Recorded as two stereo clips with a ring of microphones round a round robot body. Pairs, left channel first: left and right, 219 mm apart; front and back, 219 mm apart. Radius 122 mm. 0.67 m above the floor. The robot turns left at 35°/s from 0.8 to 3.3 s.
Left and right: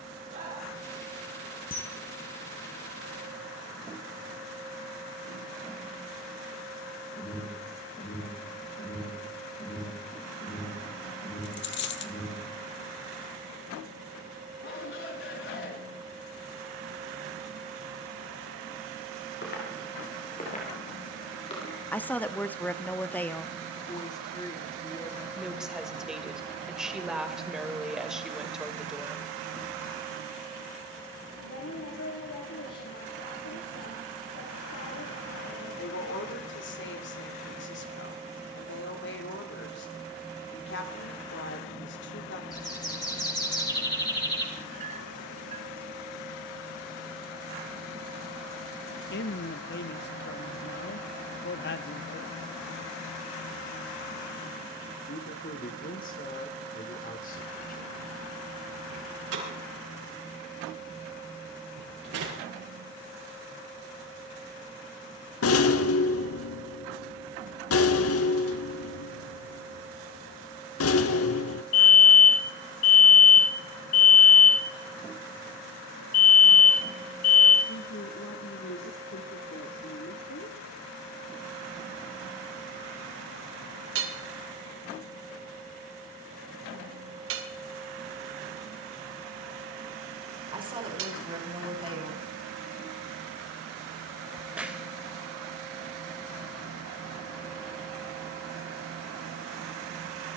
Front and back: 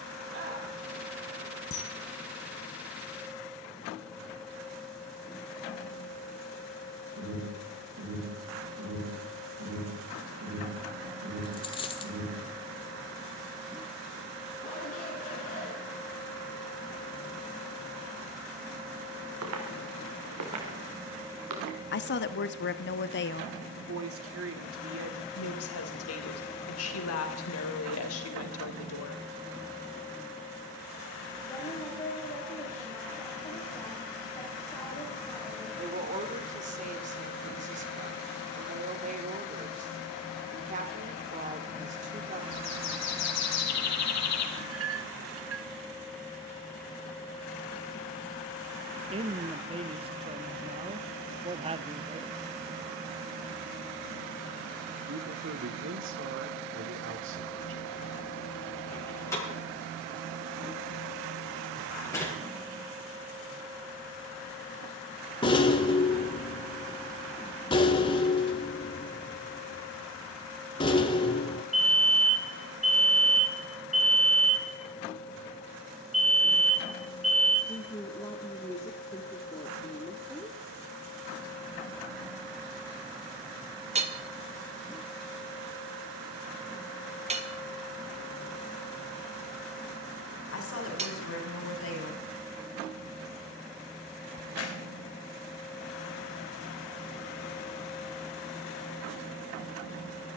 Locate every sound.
0.1 s a man speaking: 150° right, 9 m; by 1.6 s straight behind, 9 m
1.7 s a camera shutter: 40° left, 3 m; by 1.8 s 35° left, 3 m
7.2 s an alarm: 150° left, 7 m
11.4 s a dropped coin: 65° left, 1.0 m
14.6 s a shout: 60° left, 8.5 m
19.4 s footsteps: 145° left, 4 m; by 21.8 s 160° left, 5 m
21.9 s a woman speaking: 10° left, 1.1 m
23.8 s a woman speaking: 165° left, 2.0 m
25.3 s a woman speaking: 5° right, 3 m
31.4 s a woman speaking: 75° left, 5 m
35.8 s a woman speaking: 125° left, 2.5 m
42.5 s a bird: 20° left, 4.5 m
44.6 s a clink: 155° right, 0.7 m
49.1 s a woman speaking: 120° left, 0.8 m
55.1 s a man speaking: 145° left, 1.9 m
58.9 s a door slam: 75° right, 9 m
65.4 s a rattle: 70° left, 1.1 m
71.7 s a fire alarm: 90° left, 7 m
77.7 s a woman speaking: 75° left, 1.9 m
84.0 s hammering: 120° right, 2.5 m
90.5 s a woman speaking: 20° right, 5 m
94.3 s a crack: 5° right, 2 m